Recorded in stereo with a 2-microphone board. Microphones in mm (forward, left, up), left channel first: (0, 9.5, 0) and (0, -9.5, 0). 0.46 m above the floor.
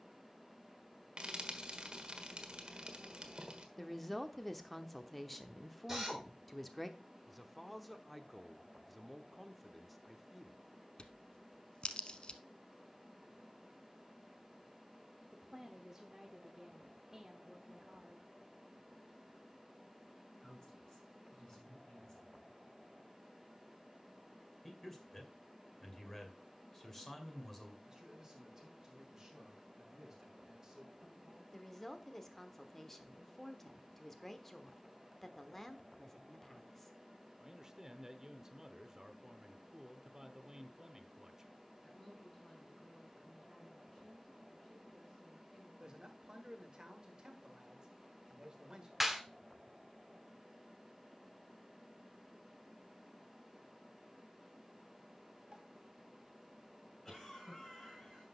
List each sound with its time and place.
1.2 s frying: 50° right (ahead or behind), 1.4 m
3.8 s a woman speaking: 5° left (ahead or behind), 0.9 m
5.9 s a drill: 10° right (ahead or behind), 5 m
7.3 s a man speaking: 5° right (ahead or behind), 0.8 m
11.0 s a crack: 50° left (ahead or behind), 0.8 m
15.3 s a woman speaking: 20° right (ahead or behind), 0.9 m
20.4 s a woman speaking: 25° left (ahead or behind), 5 m
24.6 s a man speaking: 15° left (ahead or behind), 2 m
27.9 s a man speaking: 20° right (ahead or behind), 3 m
31.5 s a woman speaking: 10° left (ahead or behind), 1.1 m
37.4 s a man speaking: 30° right (ahead or behind), 1.0 m
41.8 s a woman speaking: 25° left (ahead or behind), 5 m
45.8 s a man speaking: 40° right (ahead or behind), 1.9 m
49.0 s a clap: 10° right (ahead or behind), 1.1 m
55.5 s a pop: 50° right (ahead or behind), 2.0 m
57.0 s a cough: 20° left (ahead or behind), 6 m